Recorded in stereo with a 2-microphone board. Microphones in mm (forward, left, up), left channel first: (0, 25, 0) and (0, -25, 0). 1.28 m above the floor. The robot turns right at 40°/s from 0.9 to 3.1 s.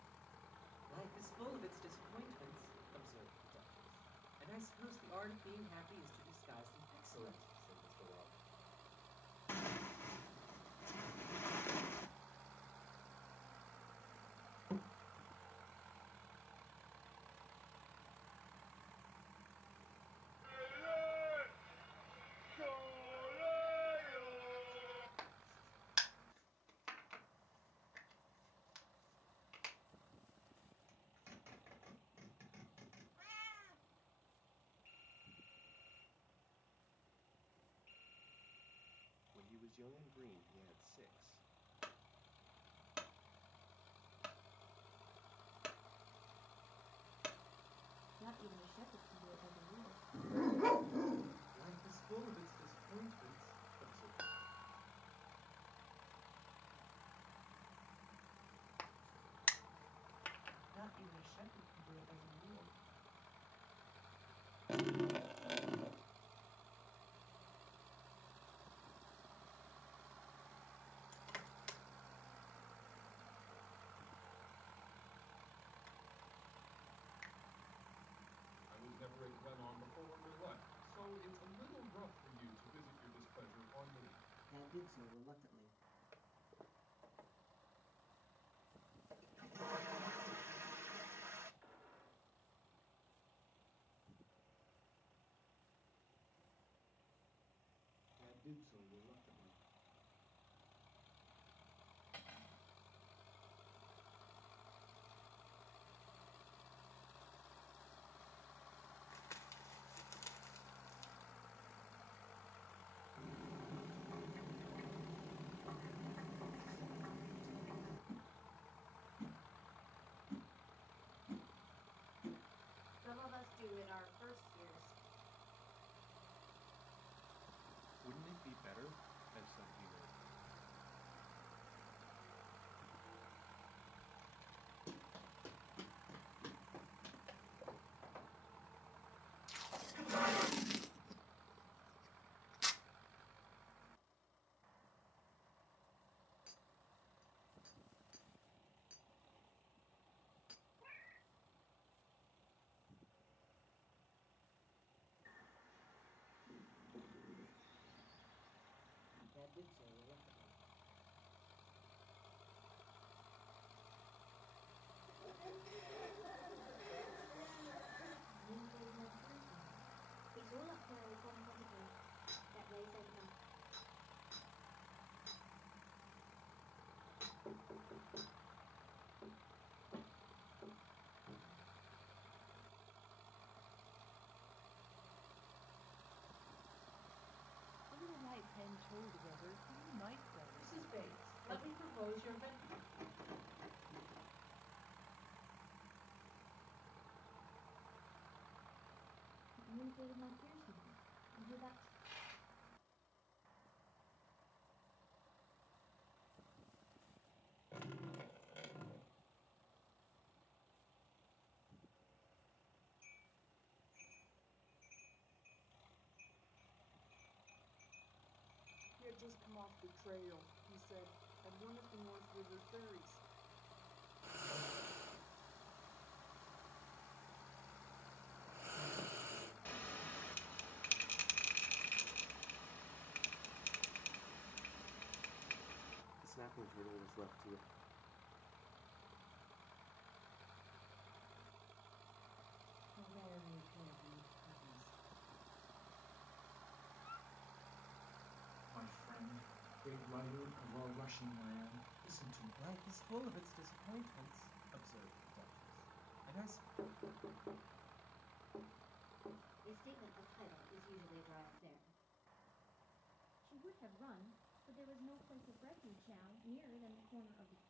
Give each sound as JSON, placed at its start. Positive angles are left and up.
{"t": 0.9, "sound": "a man speaking", "side_deg": 40, "distance_m": 2.0}
{"t": 6.9, "sound": "a man speaking", "side_deg": -50, "distance_m": 3.5}
{"t": 9.5, "sound": "tearing paper", "side_deg": 50, "distance_m": 0.8}
{"t": 14.7, "sound": "a thud", "side_deg": -35, "distance_m": 1.5}
{"t": 20.4, "sound": "singing", "side_deg": -20, "distance_m": 0.8}
{"t": 25.2, "sound": "a crack", "side_deg": -15, "distance_m": 2.5}
{"t": 30.9, "sound": "a zipper", "side_deg": -50, "distance_m": 3.5}
{"t": 33.2, "sound": "a cat meowing", "side_deg": -50, "distance_m": 1.0}
{"t": 34.9, "sound": "a phone ringing", "side_deg": -50, "distance_m": 4.5}
{"t": 39.3, "sound": "a man speaking", "side_deg": -20, "distance_m": 1.0}
{"t": 41.8, "sound": "a clunk", "side_deg": -15, "distance_m": 1.6}
{"t": 48.2, "sound": "a woman speaking", "side_deg": -30, "distance_m": 1.3}
{"t": 50.1, "sound": "a dog barking", "side_deg": -5, "distance_m": 3.0}
{"t": 51.5, "sound": "a man speaking", "side_deg": -35, "distance_m": 5.5}
{"t": 54.2, "sound": "a chime", "side_deg": -25, "distance_m": 0.5}
{"t": 58.8, "sound": "a crack", "side_deg": 30, "distance_m": 0.8}
{"t": 60.7, "sound": "a woman speaking", "side_deg": -20, "distance_m": 4.0}
{"t": 64.7, "sound": "dripping", "side_deg": -5, "distance_m": 0.5}
{"t": 71.1, "sound": "crushing", "side_deg": 20, "distance_m": 1.7}
{"t": 77.2, "sound": "a finger snap", "side_deg": 15, "distance_m": 0.8}
{"t": 78.7, "sound": "a man speaking", "side_deg": 35, "distance_m": 2.0}
{"t": 84.5, "sound": "a man speaking", "side_deg": -60, "distance_m": 3.0}
{"t": 86.1, "sound": "a toilet flushing", "side_deg": -60, "distance_m": 0.6}
{"t": 91.6, "sound": "a gunshot", "side_deg": -40, "distance_m": 2.5}
{"t": 98.2, "sound": "a man speaking", "side_deg": -45, "distance_m": 2.5}
{"t": 102.1, "sound": "cutlery clinking", "side_deg": 30, "distance_m": 2.0}
{"t": 109.1, "sound": "crumpling", "side_deg": 75, "distance_m": 0.8}
{"t": 113.2, "sound": "boiling", "side_deg": -60, "distance_m": 5.0}
{"t": 118.1, "sound": "a whoosh", "side_deg": -50, "distance_m": 3.5}
{"t": 123.0, "sound": "a woman speaking", "side_deg": -35, "distance_m": 3.5}
{"t": 128.0, "sound": "a man speaking", "side_deg": -30, "distance_m": 0.7}
{"t": 130.2, "sound": "a child speaking", "side_deg": 55, "distance_m": 1.0}
{"t": 134.9, "sound": "running footsteps", "side_deg": -45, "distance_m": 3.5}
{"t": 137.3, "sound": "a toilet flushing", "side_deg": -35, "distance_m": 2.5}
{"t": 139.5, "sound": "tape being pulled", "side_deg": 0, "distance_m": 0.7}
{"t": 146.5, "sound": "a clink", "side_deg": -25, "distance_m": 0.7}
{"t": 150.8, "sound": "a cat meowing", "side_deg": -10, "distance_m": 1.5}
{"t": 155.2, "sound": "a bird", "side_deg": -35, "distance_m": 5.0}
{"t": 159.3, "sound": "a man speaking", "side_deg": -35, "distance_m": 3.0}
{"t": 165.1, "sound": "a squeak", "side_deg": 25, "distance_m": 2.0}
{"t": 168.3, "sound": "a woman speaking", "side_deg": -50, "distance_m": 2.5}
{"t": 170.3, "sound": "a woman speaking", "side_deg": -30, "distance_m": 4.0}
{"t": 172.3, "sound": "a clink", "side_deg": -45, "distance_m": 2.5}
{"t": 177.4, "sound": "knocking", "side_deg": -30, "distance_m": 3.5}
{"t": 179.9, "sound": "a snare drum", "side_deg": 45, "distance_m": 1.7}
{"t": 181.3, "sound": "a cupboard door", "side_deg": -60, "distance_m": 3.5}
{"t": 187.9, "sound": "a woman speaking", "side_deg": -30, "distance_m": 0.7}
{"t": 190.6, "sound": "a woman speaking", "side_deg": -50, "distance_m": 3.5}
{"t": 192.6, "sound": "a rattle", "side_deg": -75, "distance_m": 1.0}
{"t": 199.6, "sound": "a woman speaking", "side_deg": -35, "distance_m": 1.3}
{"t": 201.8, "sound": "a dropped coin", "side_deg": -30, "distance_m": 4.5}
{"t": 207.7, "sound": "dripping", "side_deg": 40, "distance_m": 2.0}
{"t": 213.0, "sound": "a bell", "side_deg": -35, "distance_m": 5.5}
{"t": 219.0, "sound": "a woman speaking", "side_deg": -70, "distance_m": 1.1}
{"t": 224.2, "sound": "snoring", "side_deg": -60, "distance_m": 1.6}
{"t": 229.7, "sound": "a bell", "side_deg": 40, "distance_m": 0.8}
{"t": 236.2, "sound": "a man speaking", "side_deg": 85, "distance_m": 0.5}
{"t": 242.9, "sound": "a woman speaking", "side_deg": -40, "distance_m": 1.6}
{"t": 247.0, "sound": "a squeak", "side_deg": 35, "distance_m": 0.9}
{"t": 248.7, "sound": "a man speaking", "side_deg": -35, "distance_m": 5.0}
{"t": 252.6, "sound": "a man speaking", "side_deg": -75, "distance_m": 1.1}
{"t": 256.8, "sound": "knocking", "side_deg": -50, "distance_m": 1.8}
{"t": 259.6, "sound": "a woman speaking", "side_deg": -60, "distance_m": 4.0}
{"t": 263.4, "sound": "a woman speaking", "side_deg": -25, "distance_m": 1.3}